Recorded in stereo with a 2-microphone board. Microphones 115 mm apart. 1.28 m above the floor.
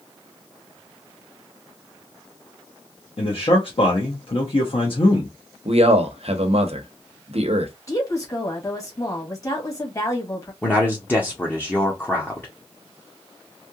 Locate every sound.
3.2 s a man speaking: 55° left (ahead or behind), 0.9 m
5.7 s a man speaking: 65° right (ahead or behind), 0.8 m
7.9 s a woman speaking: 30° left (ahead or behind), 1.5 m
10.6 s a man speaking: 20° left (ahead or behind), 0.8 m